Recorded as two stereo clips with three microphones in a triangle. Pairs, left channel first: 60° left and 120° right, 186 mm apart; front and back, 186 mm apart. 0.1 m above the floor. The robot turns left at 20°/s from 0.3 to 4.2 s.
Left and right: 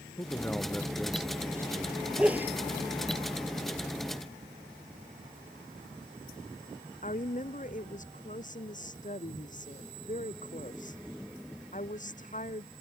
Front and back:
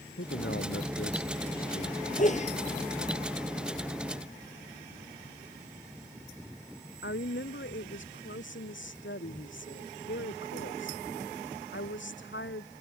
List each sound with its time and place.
0.2 s a man speaking: 15° right; by 2.1 s 50° right
2.2 s a sneeze: 35° right; by 2.6 s 45° right
7.0 s a woman speaking: 10° left